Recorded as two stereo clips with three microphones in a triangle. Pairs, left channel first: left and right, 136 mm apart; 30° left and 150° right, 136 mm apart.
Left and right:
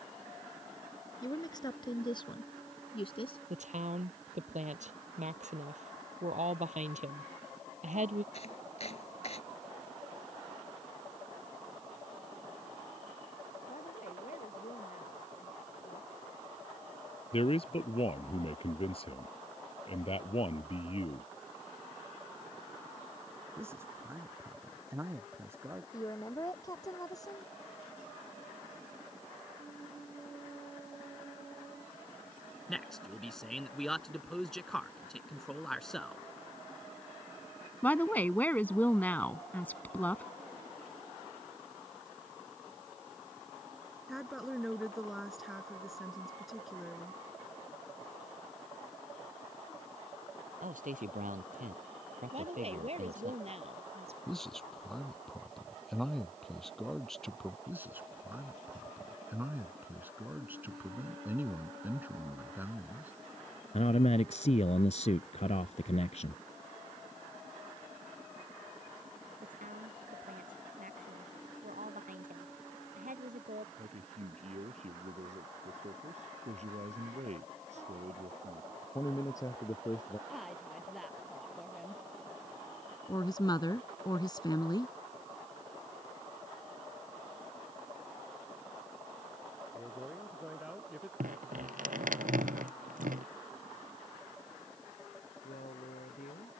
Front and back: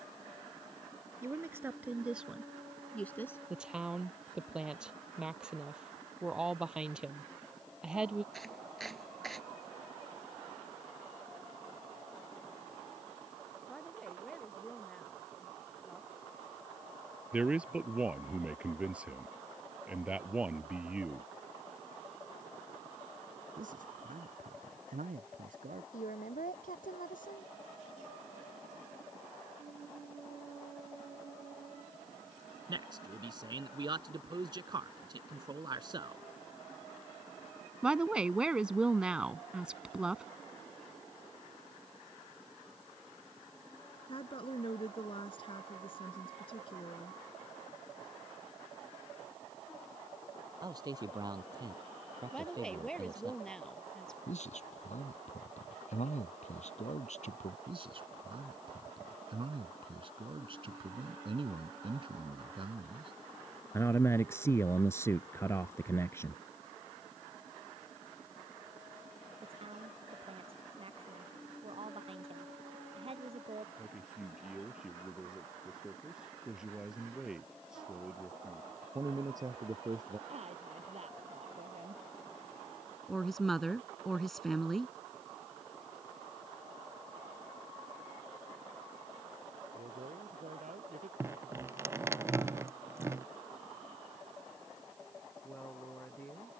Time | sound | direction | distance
1.2 | a woman speaking | 145° left | ?
3.5 | a woman speaking | 65° right | ?
8.3 | chopping | 120° left | ?
13.7 | a woman speaking | 115° left | ?
17.3 | a man speaking | 130° left | ?
23.6 | a man speaking | 160° right | ?
25.9 | a woman speaking | 25° left | ?
32.7 | a man speaking | 175° left | ?
37.8 | a woman speaking | 140° left | ?
44.1 | a woman speaking | straight ahead | ?
50.6 | a man speaking | 90° right | ?
52.3 | a woman speaking | 55° right | ?
54.3 | a man speaking | 5° left | ?
57.7 | a man speaking | 160° right | ?
63.7 | a man speaking | 95° left | ?
69.4 | a woman speaking | 105° right | ?
73.8 | a man speaking | 65° right | ?
79.0 | a man speaking | 150° left | ?
80.3 | a woman speaking | straight behind | ?
83.1 | a woman speaking | 115° left | ?
89.7 | a man speaking | 170° right | ?
91.2 | dripping | 80° right | ?
95.4 | a woman speaking | 105° left | ?